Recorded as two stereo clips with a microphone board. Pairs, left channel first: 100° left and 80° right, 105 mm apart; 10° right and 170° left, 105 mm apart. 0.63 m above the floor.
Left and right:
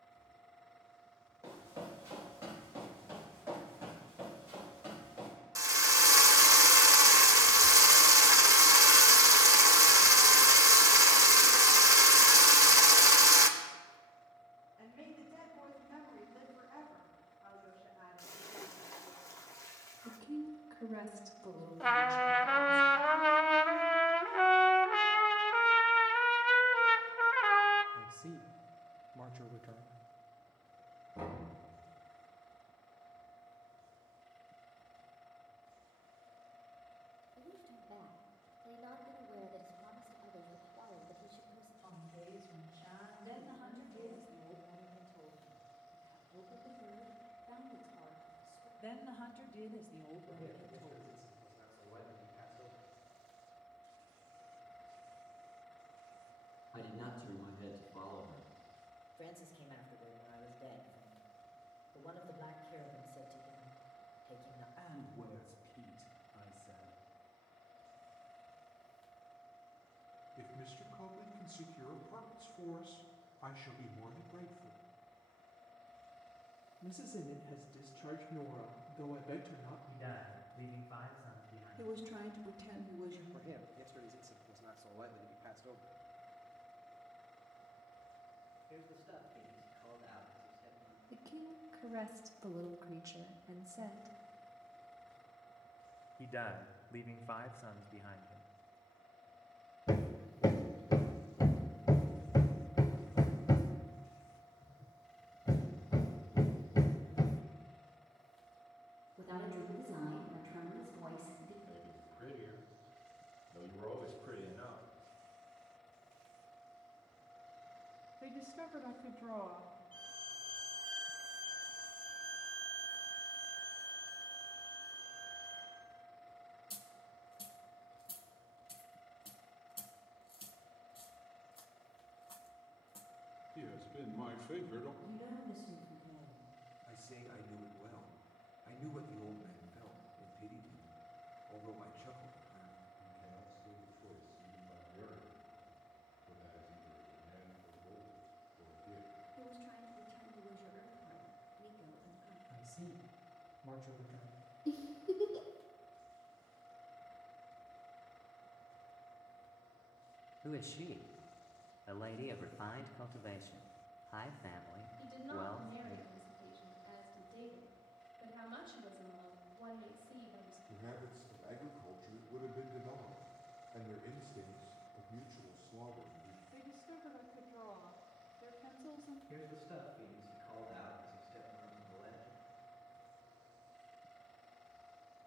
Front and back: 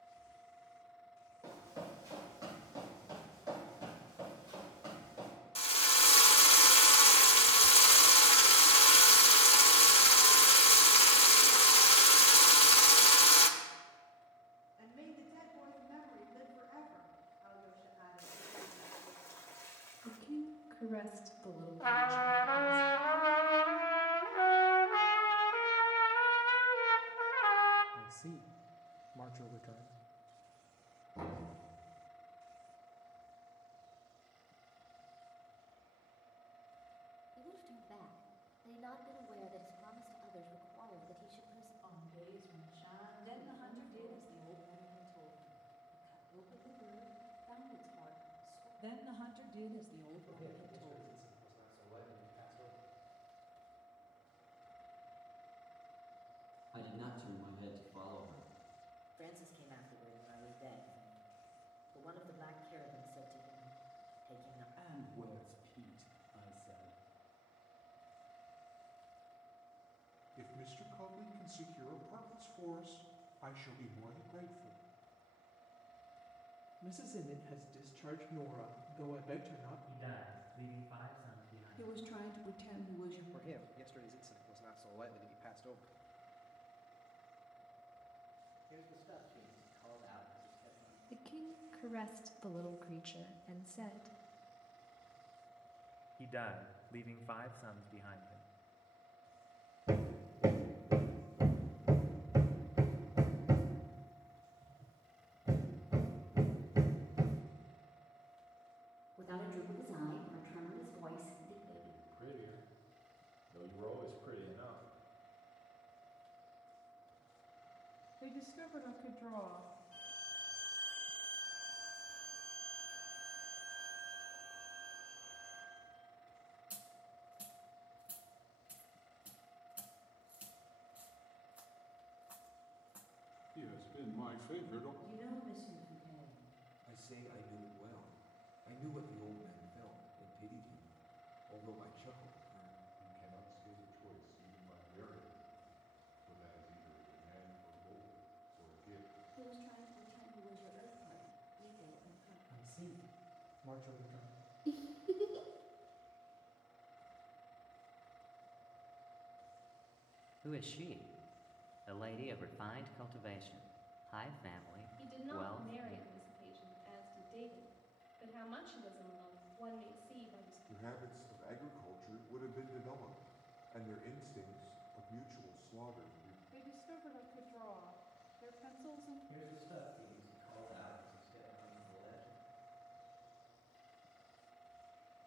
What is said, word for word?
Caressed the little I see, Marcher returned. He would have turned back, had he not been aware that his promise to others required that he should proceed. On days when Shan, then the hunter did as the old woman had told him. The cut opened the bird, found its heart. Then the hunter did as the old woman had told him. I did not turn my head to follow her. Francis came afterward when I was dead. But one of the black cherubim said to him, take him not. And where's Pete? I said. If Mister Copley can secure apartments for us, I shall be more than grateful. Missus Inman has discharged Nora, though I begged her not. He died, leaving five sons behind. He was trying to pretend he was your For him, yesterday's incident was not so lightly to be passed over. Here's the stuff he called out as he said. The king caressed the little creature and said, he died, leaving five sons behind him. Without a drink of his eye and a tremor in his voice, he declared, prettier, though you were always pretty enough. They discovered I could draw. He has been my favorite. You know, Mister Bouquet. I say I knew it well. I knew what the old man felt and pitied him, although I chuckled at her. You cannot steal a choice even by marrying, for that is either a demand for gold or a gift. He was trying to pretend he was your earth part, ego and pride. I see. Marcher returned. Who is she? A lady of refined cultivation, high family, he did not wealth, marry on this occasion, as did David. But how much he was in love, one may see by his... The habits of agriculture would have been developed, and their instincts of mutual slaughter. They discovered I could draw. Their pencils and... Here's the stuff, Phoenix, he called out as he stepped onto the ledge.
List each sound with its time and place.
1.4 s running footsteps: 135° right, 5 m; by 5.3 s 145° right, 10 m
5.5 s a drill: 20° right, 0.7 m
14.8 s a woman speaking: 155° right, 4 m
18.2 s a splash: 50° left, 0.7 m
20.0 s a woman speaking: 60° right, 1.4 m
21.8 s a trumpet: 20° left, 0.6 m
27.9 s a man speaking: 20° right, 0.6 m
31.1 s knocking: 145° right, 4 m
37.4 s a woman speaking: 100° right, 1.3 m
41.8 s a woman speaking: 140° left, 4 m
43.2 s a woman speaking: 135° right, 4 m
48.8 s a woman speaking: 165° left, 1.0 m
50.3 s a man speaking: 160° left, 4 m
56.7 s a man speaking: 140° left, 5 m
59.2 s a man speaking: 110° left, 1.9 m
64.8 s a man speaking: 150° left, 2.0 m
70.4 s a man speaking: 125° left, 1.1 m
76.8 s a woman speaking: 90° left, 1.1 m
79.9 s a man speaking: 140° left, 4.5 m
81.8 s a woman speaking: 35° right, 1.0 m
83.3 s a man speaking: 90° right, 0.8 m
88.7 s a man speaking: 155° right, 5 m
91.1 s a woman speaking: 90° right, 0.9 m
96.2 s a man speaking: 50° left, 0.6 m
99.9 s hammering: 135° left, 0.5 m
109.2 s a woman speaking: 130° right, 3 m
111.6 s a man speaking: 175° right, 4.5 m
118.2 s a woman speaking: 20° right, 1.0 m
119.9 s a violin: 100° right, 4.5 m
126.7 s a dropped coin: 95° left, 1.0 m
133.6 s a man speaking: 20° left, 1.3 m
135.0 s a woman speaking: 90° right, 2.5 m
136.9 s a man speaking: 160° left, 2.5 m
143.0 s a man speaking: 135° right, 5.5 m
149.3 s a woman speaking: 165° left, 3 m
152.5 s a man speaking: 170° right, 4.5 m
154.7 s a giggle: 150° left, 3 m
160.4 s a man speaking: 60° left, 0.7 m
165.0 s a woman speaking: 105° right, 3.5 m
170.7 s a man speaking: 100° right, 1.7 m
176.5 s a woman speaking: 65° left, 0.9 m
179.3 s a man speaking: 175° right, 5.5 m